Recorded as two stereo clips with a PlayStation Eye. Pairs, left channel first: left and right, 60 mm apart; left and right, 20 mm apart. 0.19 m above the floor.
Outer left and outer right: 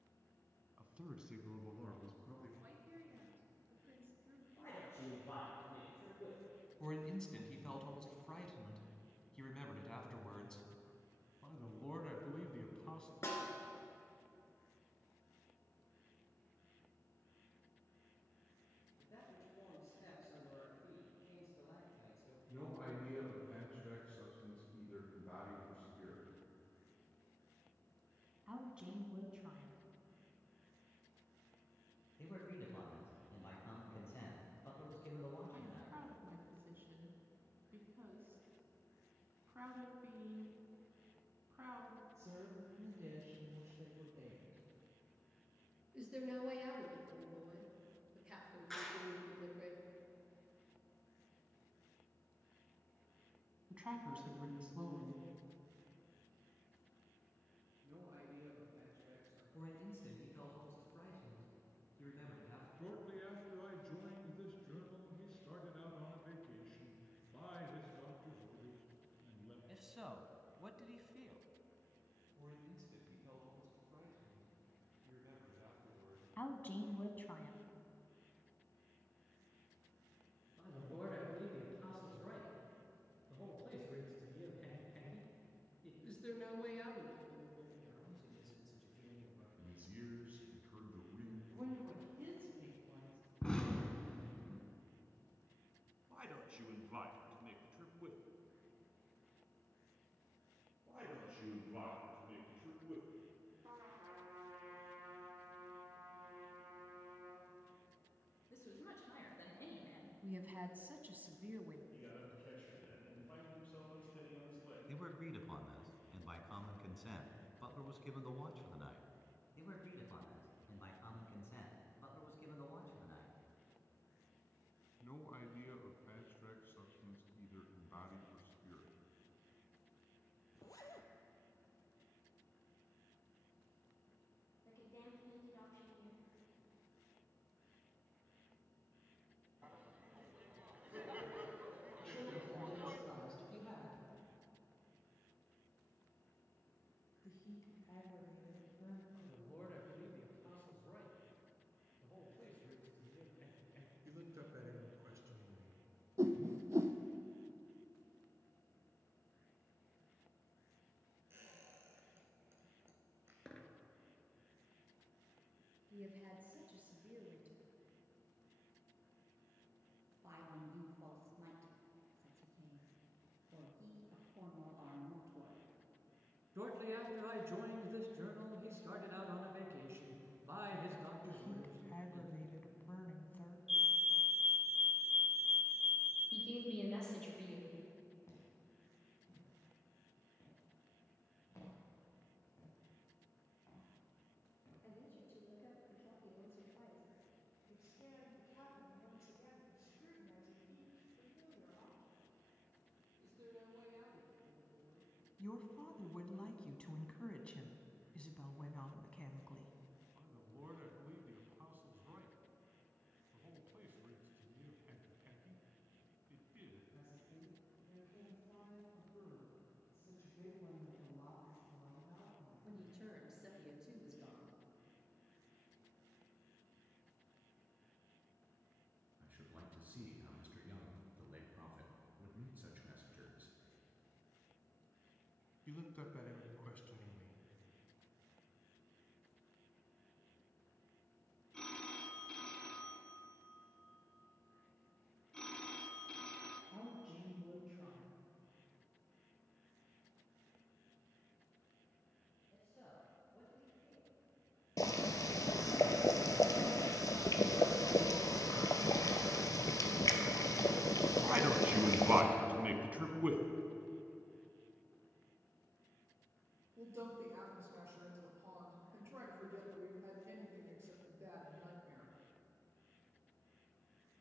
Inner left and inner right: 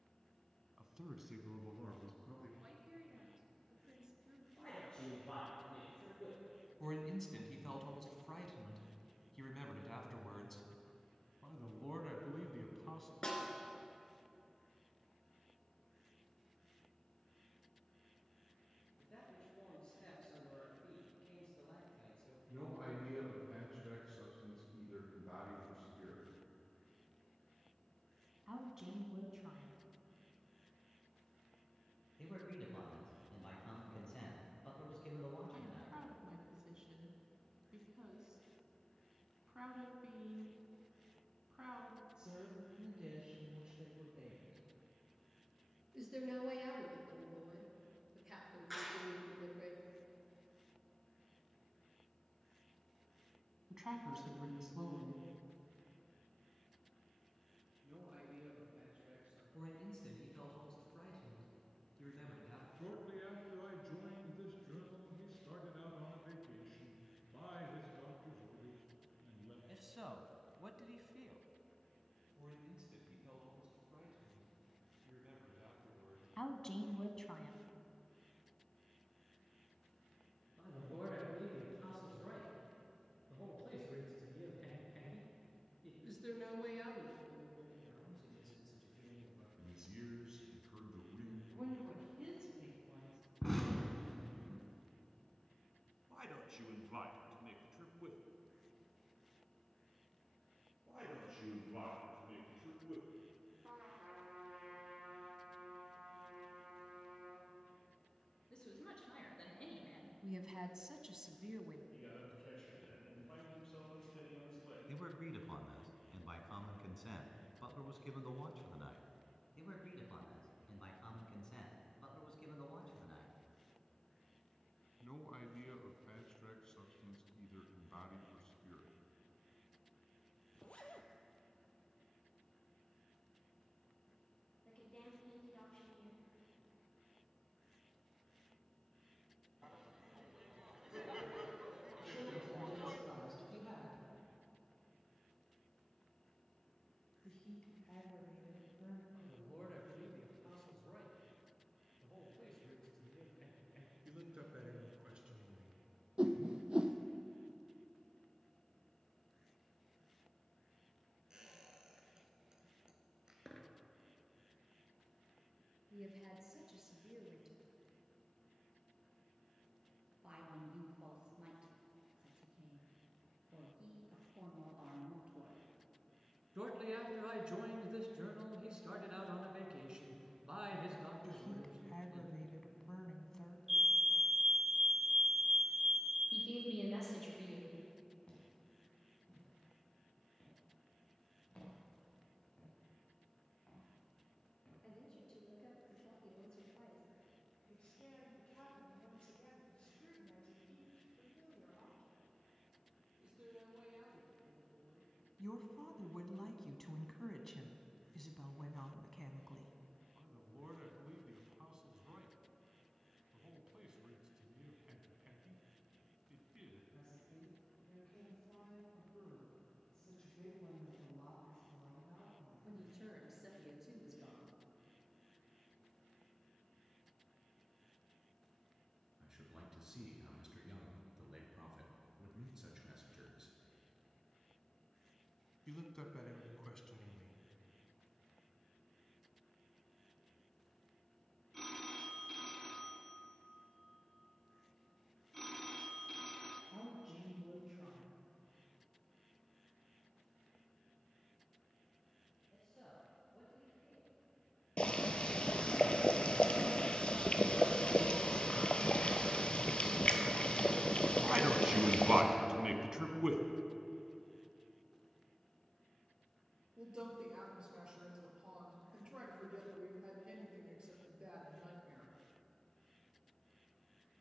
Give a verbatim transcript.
A third signal of alarm was put on the quite hearing that, the prince grew quite actually violent and made for good. For an instant he felt almost frightened. He remembered it afterwards. By the Lord, I believe the apostle... If that which formed steps under our feet became stalactites, so... No idea of an abstract substance, either in body or spirit. How Jane will triumph. They were agreed upon it, and by common consent, Butler was given the watching matter. I'm proud of my position, because proud of being proud. Serve them in the dish in which they were baked. Is there no way out of it, little boy? The captain continued to deliberate. The trackers had ridden slowly. No idea of abstract. For an instant he felt almost frightened. He remembered how shortly after I joined this journal, he started out on a vacation by his doctor's orders and left. If so, what did he feel? For an instant he felt almost frightened. He remembered afterward. How Jane would triumph. By the Lord, I believe the apostle's right. The whole place rings to me of Peggy Peggy. Is there no way out of it? In his ears, he heard the wind. I wonder what his take was. Why don't you invite her to make the trip with you? Why don't you invite her to make the trip with you? This was much higher than any man. We have had such a severe wind. He got up to catch her then, and finding himself unsteady on his leg. They were agreed upon this, and by common consent, Butler was given the watch for the night. They were agreed upon this, and by common consent, Butler was given the watch for the night. No idea of abstract substance, either in body or spirit. Like advanced painted auctioneer. I should have been surprised if you had. The heat aggravated the burn. Oh, Lord, I believe the apostle's right. The whole place rings to me of Peggy Peggy. He looked up at him questioningly. We have had such a severe winter. Fie on you, false knight, said Sir Kay, for ye of Cornwall are mortal. Shortly after I joined this journal, he started out on a vacation by his doctor's orders. Aggravated, burning thirst. He gave me a message for you. I ventured to look up Kentucky once or twice. It scanned the cabinet once again, scrutinizing each familiar object. Is there no way out of it? Your father would like you to encourage him, Isabel went on mechanically. By the Lord, I believe the apostle's right. The whole place rings to me of Peggy Peggy. It did. Presently, there came flying a bird, such a big one with the locks flying about. When he turned, Sepia too was gone. I should like to see how Mister Young, the late prophet, would meet such messengers. He looked up at him questioningly. How Jane would try. If so, what did he feel? Why don't you invite her to make the trip with you? We'll dump the Atom Smasher into the pond and try to forget that we've had anything except a bad nightmare.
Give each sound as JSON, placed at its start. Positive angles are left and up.
{"t": 0.8, "sound": "a man speaking", "side_deg": -30, "distance_m": 1.2}
{"t": 2.6, "sound": "a woman speaking", "side_deg": -40, "distance_m": 3.0}
{"t": 4.6, "sound": "a man speaking", "side_deg": 55, "distance_m": 4.0}
{"t": 6.8, "sound": "a man speaking", "side_deg": 10, "distance_m": 1.6}
{"t": 11.4, "sound": "a man speaking", "side_deg": 15, "distance_m": 1.5}
{"t": 13.2, "sound": "a snare drum", "side_deg": 50, "distance_m": 3.0}
{"t": 19.0, "sound": "a man speaking", "side_deg": 65, "distance_m": 3.5}
{"t": 22.5, "sound": "a man speaking", "side_deg": 10, "distance_m": 4.0}
{"t": 28.5, "sound": "a woman speaking", "side_deg": -15, "distance_m": 1.5}
{"t": 32.2, "sound": "a man speaking", "side_deg": 45, "distance_m": 4.5}
{"t": 35.5, "sound": "a woman speaking", "side_deg": -35, "distance_m": 1.9}
{"t": 42.1, "sound": "a woman speaking", "side_deg": -60, "distance_m": 3.0}
{"t": 45.9, "sound": "a woman speaking", "side_deg": -15, "distance_m": 4.0}
{"t": 48.7, "sound": "a clap", "side_deg": 5, "distance_m": 2.5}
{"t": 53.7, "sound": "a woman speaking", "side_deg": -20, "distance_m": 1.7}
{"t": 57.8, "sound": "a man speaking", "side_deg": -75, "distance_m": 5.0}
{"t": 59.5, "sound": "a man speaking", "side_deg": 40, "distance_m": 2.0}
{"t": 62.8, "sound": "a man speaking", "side_deg": 15, "distance_m": 1.9}
{"t": 69.7, "sound": "a man speaking", "side_deg": -10, "distance_m": 1.0}
{"t": 72.4, "sound": "a man speaking", "side_deg": -65, "distance_m": 4.5}
{"t": 76.4, "sound": "a woman speaking", "side_deg": 30, "distance_m": 1.1}
{"t": 80.6, "sound": "a man speaking", "side_deg": 15, "distance_m": 3.0}
{"t": 86.0, "sound": "a woman speaking", "side_deg": 15, "distance_m": 3.0}
{"t": 87.8, "sound": "a man speaking", "side_deg": 0, "distance_m": 5.0}
{"t": 89.6, "sound": "a man speaking", "side_deg": -30, "distance_m": 1.8}
{"t": 91.5, "sound": "a woman speaking", "side_deg": -35, "distance_m": 5.0}
{"t": 93.4, "sound": "an explosion", "side_deg": 15, "distance_m": 1.4}
{"t": 96.1, "sound": "a man speaking", "side_deg": -20, "distance_m": 1.5}
{"t": 100.9, "sound": "a man speaking", "side_deg": -20, "distance_m": 5.0}
{"t": 103.6, "sound": "a trumpet", "side_deg": -75, "distance_m": 4.0}
{"t": 108.5, "sound": "a woman speaking", "side_deg": 50, "distance_m": 3.0}
{"t": 110.2, "sound": "a woman speaking", "side_deg": -30, "distance_m": 1.1}
{"t": 111.9, "sound": "a man speaking", "side_deg": 25, "distance_m": 6.0}
{"t": 114.9, "sound": "a man speaking", "side_deg": 0, "distance_m": 1.3}
{"t": 119.6, "sound": "a man speaking", "side_deg": 45, "distance_m": 2.0}
{"t": 125.0, "sound": "a man speaking", "side_deg": 40, "distance_m": 1.2}
{"t": 130.6, "sound": "a zipper", "side_deg": 80, "distance_m": 1.0}
{"t": 134.7, "sound": "a woman speaking", "side_deg": 60, "distance_m": 4.5}
{"t": 139.6, "sound": "laughter", "side_deg": -25, "distance_m": 1.1}
{"t": 142.0, "sound": "a woman speaking", "side_deg": 15, "distance_m": 6.0}
{"t": 147.2, "sound": "a woman speaking", "side_deg": 70, "distance_m": 3.0}
{"t": 149.1, "sound": "a man speaking", "side_deg": 30, "distance_m": 3.5}
{"t": 154.1, "sound": "a man speaking", "side_deg": -60, "distance_m": 2.5}
{"t": 156.2, "sound": "a whoosh", "side_deg": -55, "distance_m": 1.1}
{"t": 161.3, "sound": "a squeak", "side_deg": -40, "distance_m": 2.0}
{"t": 163.4, "sound": "a dropped coin", "side_deg": 15, "distance_m": 1.5}
{"t": 165.9, "sound": "a woman speaking", "side_deg": -30, "distance_m": 3.0}
{"t": 170.2, "sound": "a woman speaking", "side_deg": -60, "distance_m": 3.0}
{"t": 176.6, "sound": "a man speaking", "side_deg": -45, "distance_m": 2.0}
{"t": 181.2, "sound": "a woman speaking", "side_deg": 30, "distance_m": 1.4}
{"t": 183.7, "sound": "a fire alarm", "side_deg": -5, "distance_m": 3.0}
{"t": 186.3, "sound": "a woman speaking", "side_deg": 10, "distance_m": 5.0}
{"t": 188.3, "sound": "footsteps", "side_deg": 50, "distance_m": 4.5}
{"t": 194.8, "sound": "a woman speaking", "side_deg": 40, "distance_m": 4.5}
{"t": 197.7, "sound": "a woman speaking", "side_deg": 75, "distance_m": 6.5}
{"t": 203.2, "sound": "a woman speaking", "side_deg": -75, "distance_m": 5.5}
{"t": 205.4, "sound": "a woman speaking", "side_deg": 20, "distance_m": 1.2}
{"t": 210.2, "sound": "a man speaking", "side_deg": -35, "distance_m": 1.6}
{"t": 216.9, "sound": "a woman speaking", "side_deg": 50, "distance_m": 5.0}
{"t": 222.6, "sound": "a woman speaking", "side_deg": -10, "distance_m": 4.0}
{"t": 229.2, "sound": "a man speaking", "side_deg": -30, "distance_m": 3.5}
{"t": 235.7, "sound": "a man speaking", "side_deg": 25, "distance_m": 1.4}
{"t": 241.5, "sound": "a phone ringing", "side_deg": 15, "distance_m": 0.9}
{"t": 246.7, "sound": "a woman speaking", "side_deg": -10, "distance_m": 3.5}
{"t": 252.5, "sound": "a man speaking", "side_deg": 30, "distance_m": 3.5}
{"t": 254.8, "sound": "boiling", "side_deg": 75, "distance_m": 1.1}
{"t": 261.2, "sound": "a man speaking", "side_deg": -30, "distance_m": 1.3}
{"t": 266.8, "sound": "a woman speaking", "side_deg": -50, "distance_m": 4.0}